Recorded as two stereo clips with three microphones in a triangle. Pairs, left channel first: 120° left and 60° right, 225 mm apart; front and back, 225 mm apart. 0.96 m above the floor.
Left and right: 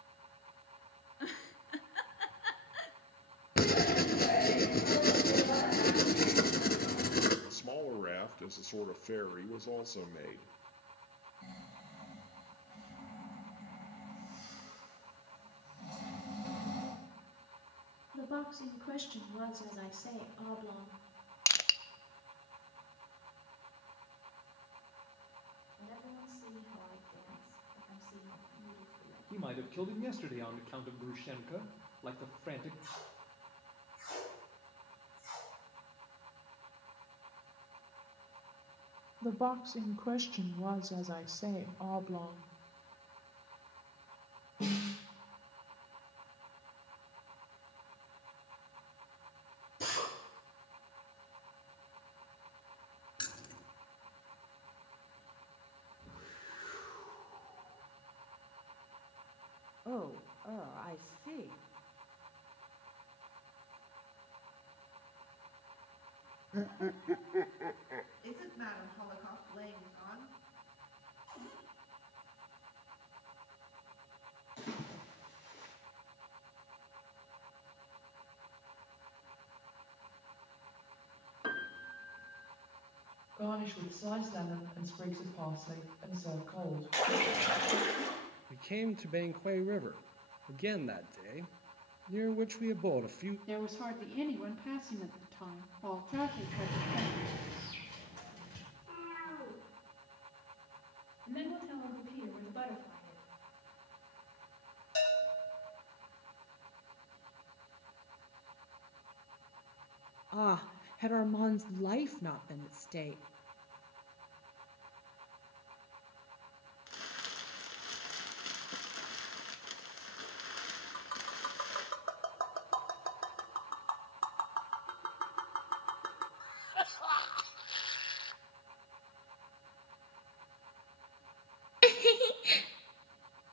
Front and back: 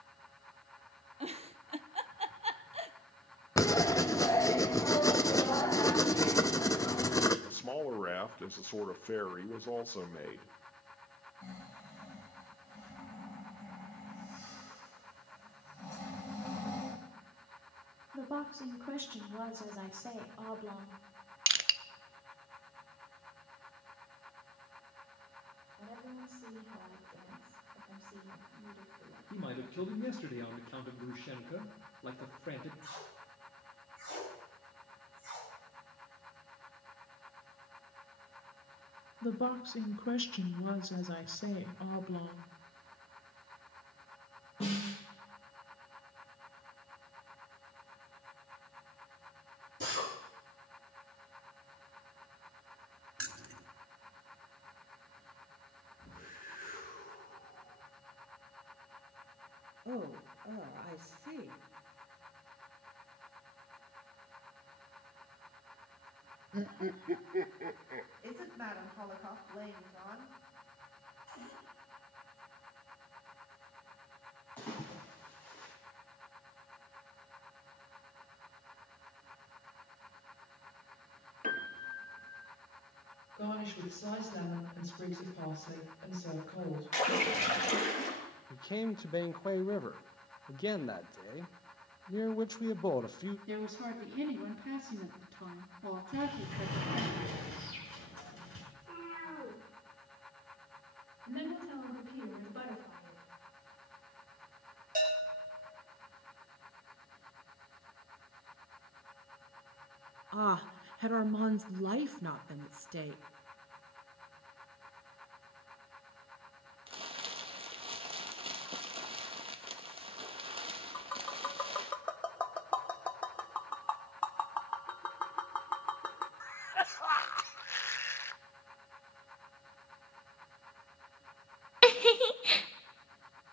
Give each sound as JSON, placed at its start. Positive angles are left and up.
{"t": 1.2, "sound": "a giggle", "azimuth_deg": 120, "distance_m": 0.6}
{"t": 3.6, "sound": "writing", "azimuth_deg": 75, "distance_m": 0.8}
{"t": 7.5, "sound": "a man speaking", "azimuth_deg": 80, "distance_m": 1.0}
{"t": 11.4, "sound": "snoring", "azimuth_deg": 80, "distance_m": 6.5}
{"t": 18.1, "sound": "a woman speaking", "azimuth_deg": 100, "distance_m": 2.5}
{"t": 21.5, "sound": "crushing", "azimuth_deg": -160, "distance_m": 0.5}
{"t": 25.8, "sound": "a woman speaking", "azimuth_deg": 110, "distance_m": 5.0}
{"t": 29.3, "sound": "a man speaking", "azimuth_deg": 30, "distance_m": 1.6}
{"t": 32.8, "sound": "tape being pulled", "azimuth_deg": 150, "distance_m": 8.0}
{"t": 39.2, "sound": "a woman speaking", "azimuth_deg": 15, "distance_m": 1.3}
{"t": 44.6, "sound": "a snare drum", "azimuth_deg": 65, "distance_m": 6.0}
{"t": 49.8, "sound": "a drill", "azimuth_deg": 145, "distance_m": 9.0}
{"t": 53.2, "sound": "keys jangling", "azimuth_deg": -170, "distance_m": 0.9}
{"t": 56.0, "sound": "a whoosh", "azimuth_deg": 50, "distance_m": 3.0}
{"t": 59.9, "sound": "a woman speaking", "azimuth_deg": -140, "distance_m": 1.4}
{"t": 66.5, "sound": "laughter", "azimuth_deg": -140, "distance_m": 0.8}
{"t": 68.2, "sound": "a woman speaking", "azimuth_deg": 100, "distance_m": 5.0}
{"t": 71.3, "sound": "a cupboard door", "azimuth_deg": 50, "distance_m": 4.0}
{"t": 74.6, "sound": "a splash", "azimuth_deg": 85, "distance_m": 6.0}
{"t": 81.4, "sound": "a piano", "azimuth_deg": -130, "distance_m": 2.0}
{"t": 83.4, "sound": "a woman speaking", "azimuth_deg": 40, "distance_m": 4.5}
{"t": 86.9, "sound": "a splash", "azimuth_deg": 60, "distance_m": 6.0}
{"t": 88.5, "sound": "a man speaking", "azimuth_deg": -60, "distance_m": 0.6}
{"t": 93.5, "sound": "a woman speaking", "azimuth_deg": -155, "distance_m": 2.5}
{"t": 96.1, "sound": "a sliding door", "azimuth_deg": 160, "distance_m": 6.0}
{"t": 98.7, "sound": "a cat meowing", "azimuth_deg": 125, "distance_m": 9.0}
{"t": 101.3, "sound": "a woman speaking", "azimuth_deg": 160, "distance_m": 5.5}
{"t": 105.0, "sound": "a bell", "azimuth_deg": 125, "distance_m": 4.5}
{"t": 110.3, "sound": "a woman speaking", "azimuth_deg": 165, "distance_m": 0.8}
{"t": 116.9, "sound": "crumpling", "azimuth_deg": 115, "distance_m": 0.9}
{"t": 120.9, "sound": "tapping", "azimuth_deg": -85, "distance_m": 1.0}
{"t": 126.4, "sound": "a cough", "azimuth_deg": 75, "distance_m": 0.5}
{"t": 131.8, "sound": "a giggle", "azimuth_deg": 85, "distance_m": 0.6}